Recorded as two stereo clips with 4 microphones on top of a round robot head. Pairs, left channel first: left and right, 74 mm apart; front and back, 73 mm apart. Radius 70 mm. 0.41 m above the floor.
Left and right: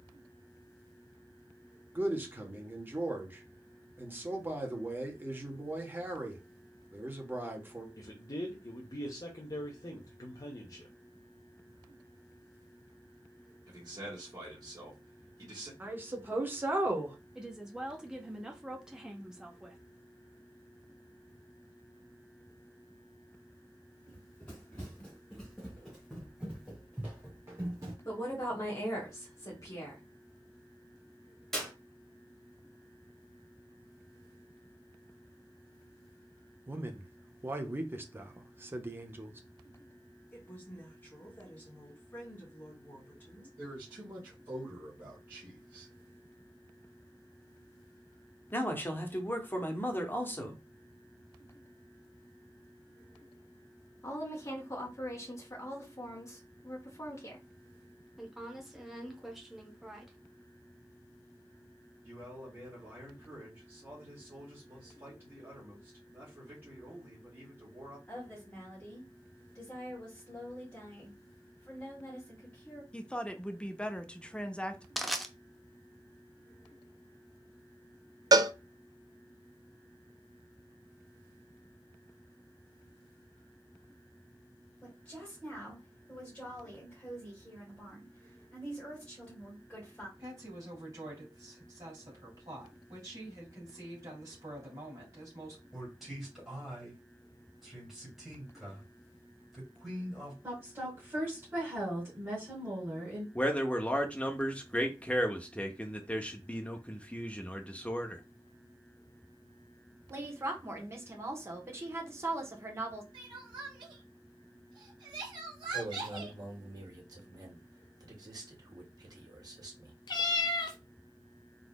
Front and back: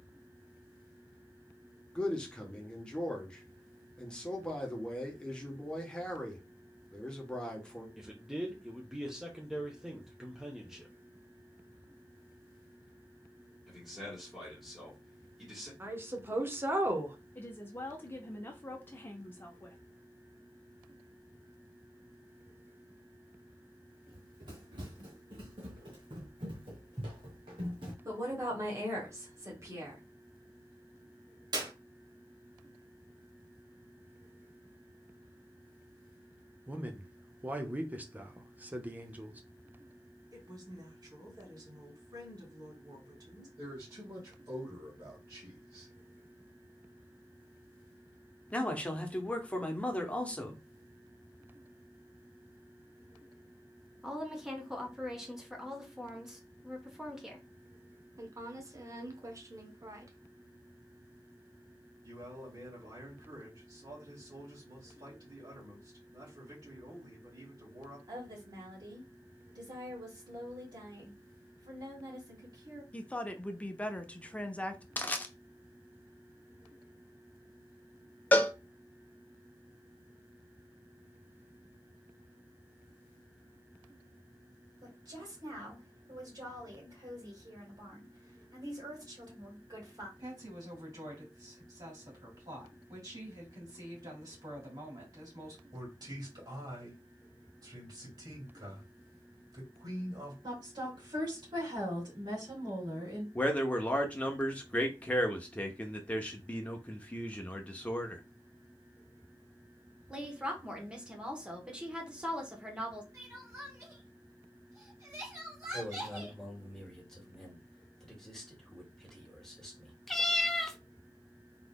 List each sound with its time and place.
1.9 s a man speaking: 65° right, 1.4 m
8.0 s a man speaking: 100° left, 1.1 m
13.7 s a man speaking: 95° right, 1.9 m
15.8 s a woman speaking: 140° right, 1.2 m
17.4 s a woman speaking: 20° right, 0.9 m
24.1 s running footsteps: 165° left, 2.5 m; by 27.9 s 150° right, 1.6 m
28.1 s a woman speaking: 135° left, 1.9 m
31.5 s a clap: 175° left, 1.7 m
36.7 s a man speaking: 125° right, 0.9 m
40.3 s a woman speaking: 160° left, 3 m
43.6 s a man speaking: 140° right, 2.5 m
48.5 s a man speaking: 60° left, 1.3 m
54.0 s a woman speaking: 100° left, 1.2 m
58.2 s a woman speaking: 175° right, 1.1 m
62.0 s a man speaking: 145° right, 2.5 m
68.1 s a woman speaking: 165° left, 2.5 m
72.9 s a woman speaking: 40° left, 0.7 m
75.0 s crushing: straight ahead, 0.8 m
78.3 s a cowbell: 65° right, 0.6 m
84.8 s a woman speaking: 165° left, 3 m
90.2 s a woman speaking: 135° right, 3 m
95.7 s a man speaking: 175° right, 3 m
100.4 s a woman speaking: 150° right, 2.5 m
103.3 s a man speaking: 40° left, 0.8 m
110.1 s a woman speaking: 110° right, 1.5 m
113.1 s crying: 120° right, 2 m
115.7 s a man speaking: 80° right, 1.9 m
120.1 s a cat meowing: 90° left, 0.9 m